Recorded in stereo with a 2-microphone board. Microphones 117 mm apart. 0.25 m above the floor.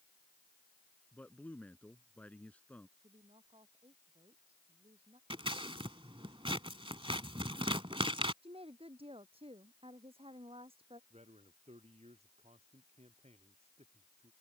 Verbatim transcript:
But Blue Mantle, biting his thumb, should he knock off eight votes and lose nothing? She made a good deal, too, out of his having lost, but... Veteran of thirty years of constant campaigning stiffens to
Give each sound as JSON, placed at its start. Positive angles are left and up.
{"t": 1.1, "sound": "a man speaking", "side_deg": 10}
{"t": 3.0, "sound": "a woman speaking", "side_deg": -55}
{"t": 5.3, "sound": "scissors", "side_deg": -50}
{"t": 8.4, "sound": "a woman speaking", "side_deg": -55}
{"t": 11.1, "sound": "a man speaking", "side_deg": -65}